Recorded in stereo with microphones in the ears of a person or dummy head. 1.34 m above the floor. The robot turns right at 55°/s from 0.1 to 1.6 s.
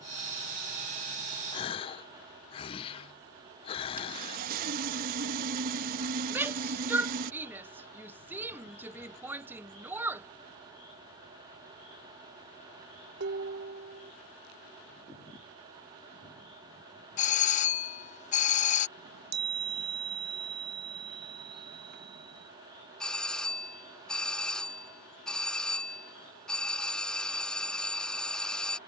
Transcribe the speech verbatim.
Mister Penis, you seem to be pointing north.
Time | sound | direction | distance
1.5 | a gasp | 25° left (ahead or behind) | ?
4.0 | sawing | 50° right (ahead or behind) | ?
6.3 | a shout | 10° right (ahead or behind) | ?
13.2 | dishes clattering | 60° right (ahead or behind) | ?
17.2 | a doorbell | 35° left (ahead or behind) | ?
19.0 | a chime | 60° right (ahead or behind) | ?
23.0 | a doorbell | 5° left (ahead or behind) | ?